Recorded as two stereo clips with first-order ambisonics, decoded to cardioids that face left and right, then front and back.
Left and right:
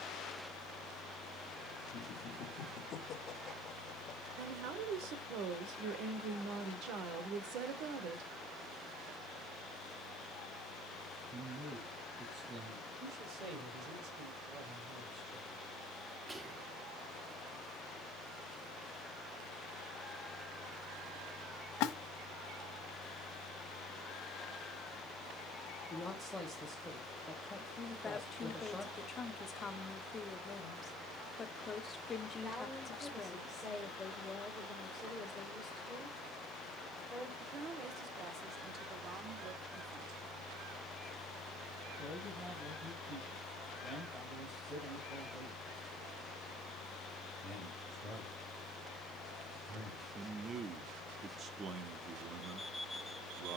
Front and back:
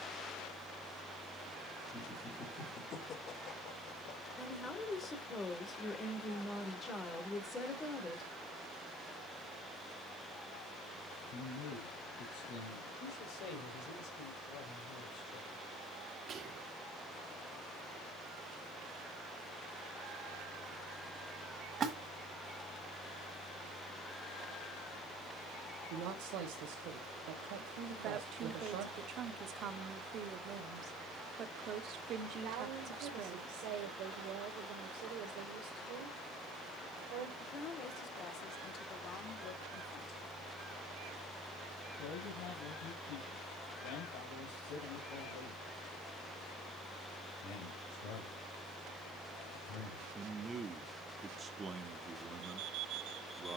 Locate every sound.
1.9 s laughter: 70° left, 1.6 m; by 5.4 s 5° left, 2.5 m
4.4 s a woman speaking: 70° right, 1.5 m
11.3 s a man speaking: 35° right, 4 m
13.0 s a man speaking: 40° right, 2.5 m
16.3 s whispering: 155° right, 0.8 m
21.8 s a splash: 120° left, 1.0 m
25.9 s a man speaking: 175° right, 2.5 m
28.0 s a woman speaking: 155° left, 0.9 m
32.4 s a woman speaking: straight behind, 2 m
37.4 s a woman speaking: 45° right, 1.1 m
42.0 s a man speaking: straight ahead, 2.5 m
47.4 s a man speaking: 15° right, 3 m
50.1 s a man speaking: 120° right, 0.7 m